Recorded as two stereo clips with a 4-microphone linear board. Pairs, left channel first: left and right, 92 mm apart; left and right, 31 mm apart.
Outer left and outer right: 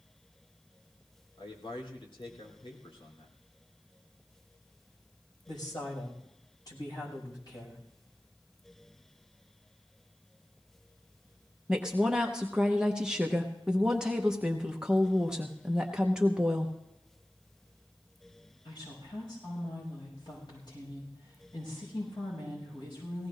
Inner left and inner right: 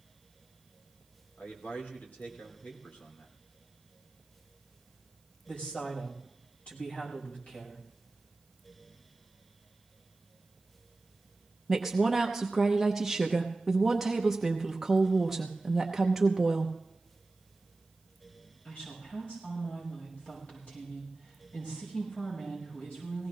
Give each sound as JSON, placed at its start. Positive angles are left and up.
{"t": 1.4, "sound": "a man speaking", "side_deg": 70, "distance_m": 3.0}
{"t": 5.5, "sound": "a woman speaking", "side_deg": 50, "distance_m": 5.5}
{"t": 11.7, "sound": "a woman speaking", "side_deg": -10, "distance_m": 0.9}
{"t": 18.6, "sound": "a woman speaking", "side_deg": 55, "distance_m": 6.5}